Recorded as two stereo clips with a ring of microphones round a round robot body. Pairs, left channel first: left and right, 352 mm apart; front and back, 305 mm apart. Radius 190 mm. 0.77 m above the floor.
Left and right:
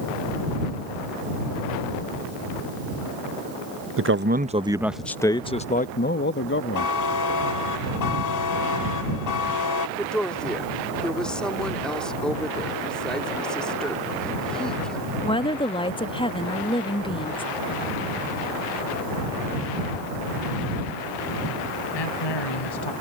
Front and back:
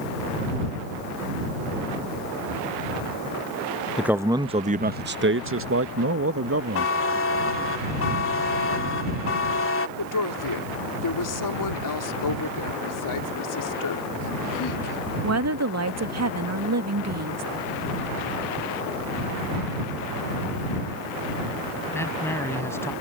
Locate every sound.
4.0 s a man speaking: 95° right; by 6.9 s 140° left
6.8 s a buzzer: 50° left
10.0 s a woman speaking: straight ahead
15.2 s a woman speaking: 165° left
21.9 s a man speaking: 80° left